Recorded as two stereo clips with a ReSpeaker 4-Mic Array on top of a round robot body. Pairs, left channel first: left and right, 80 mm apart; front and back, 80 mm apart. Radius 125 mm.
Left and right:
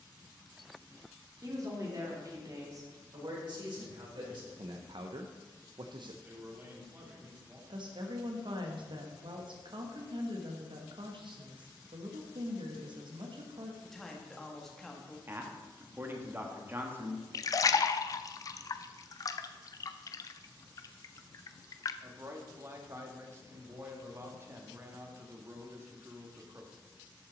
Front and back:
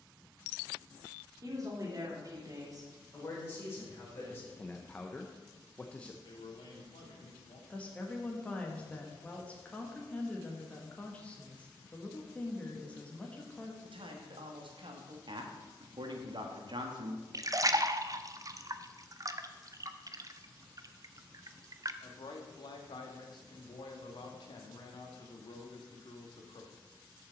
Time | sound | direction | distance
1.4 | a woman speaking | 135° right | 2.5 m
3.1 | a man speaking | 60° right | 4 m
4.6 | a man speaking | 75° right | 0.7 m
6.2 | a man speaking | 25° right | 3 m
7.7 | a woman speaking | 75° right | 1.4 m
13.8 | a man speaking | 175° left | 1.4 m
15.3 | a man speaking | 155° right | 1.6 m
17.3 | a splash | 135° left | 0.6 m
22.0 | a man speaking | 30° right | 1.5 m